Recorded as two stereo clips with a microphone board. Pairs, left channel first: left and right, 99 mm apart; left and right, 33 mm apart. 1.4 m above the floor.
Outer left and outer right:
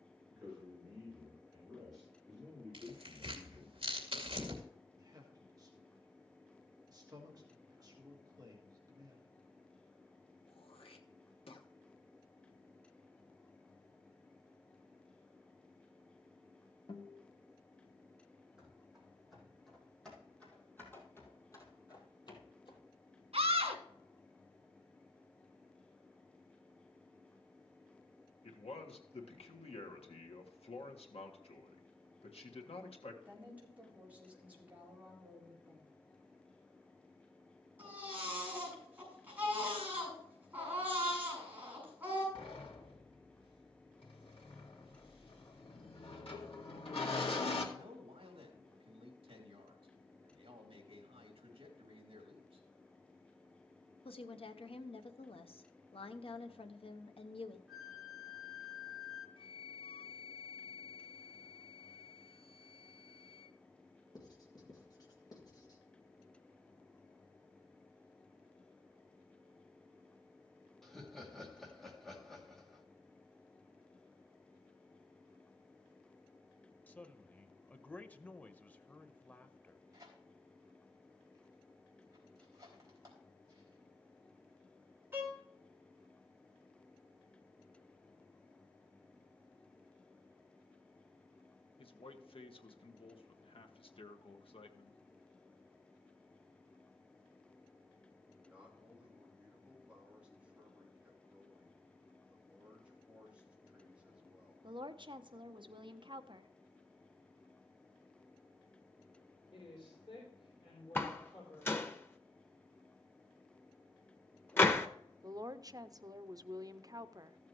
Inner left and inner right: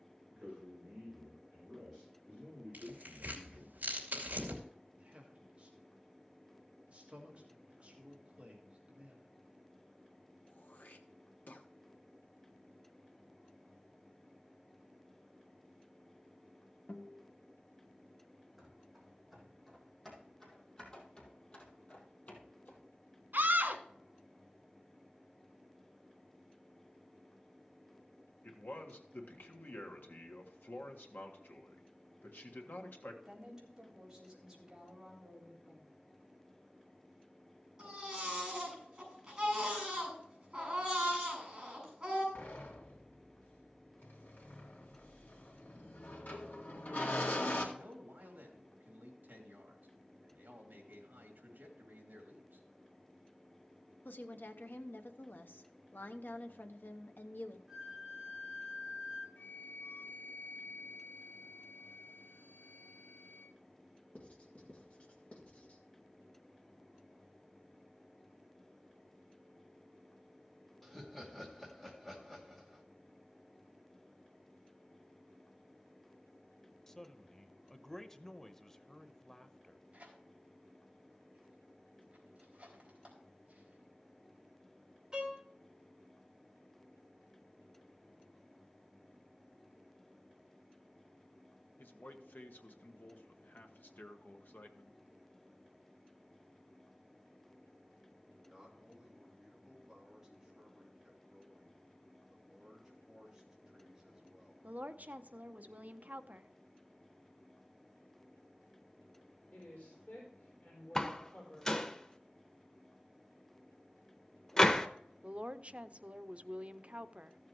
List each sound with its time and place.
0.3 s a man speaking: 5° right (ahead or behind), 5 m; by 3.7 s 10° left (ahead or behind), 6.5 m
2.7 s tearing paper: 60° right (ahead or behind), 2.5 m
5.0 s a man speaking: 40° right (ahead or behind), 1.6 m
10.5 s throat clearing: 70° left (ahead or behind), 1.0 m
16.9 s a guitar: 50° left (ahead or behind), 1.1 m
18.6 s running footsteps: 5° right (ahead or behind), 4.5 m; by 22.8 s 55° left (ahead or behind), 3 m
23.3 s a scream: 80° right, 1.4 m
28.4 s a man speaking: 80° left, 1.7 m
33.2 s a woman speaking: 15° right (ahead or behind), 4 m
37.8 s a baby crying: 15° right (ahead or behind), 7 m
42.4 s a sliding door: 75° left (ahead or behind), 2 m
47.8 s a man speaking: 65° right (ahead or behind), 3 m
54.0 s a woman speaking: 70° left (ahead or behind), 0.9 m
57.7 s a flute: centre (ahead or behind), 1.7 m
59.4 s a flute: 65° left (ahead or behind), 0.6 m
64.2 s writing: 40° left (ahead or behind), 1.7 m
70.8 s laughter: 5° left (ahead or behind), 2.5 m
76.9 s a man speaking: 15° left (ahead or behind), 0.8 m
79.9 s tearing paper: 35° right (ahead or behind), 4 m
85.1 s a violin: 25° right (ahead or behind), 1.9 m
91.8 s a man speaking: 65° left (ahead or behind), 1.1 m
98.4 s a man speaking: 15° right (ahead or behind), 3 m
104.6 s a woman speaking: 55° right (ahead or behind), 0.7 m
109.5 s a woman speaking: 55° left (ahead or behind), 4 m
111.0 s a door slam: 20° left (ahead or behind), 0.8 m
115.2 s a woman speaking: 40° right (ahead or behind), 0.5 m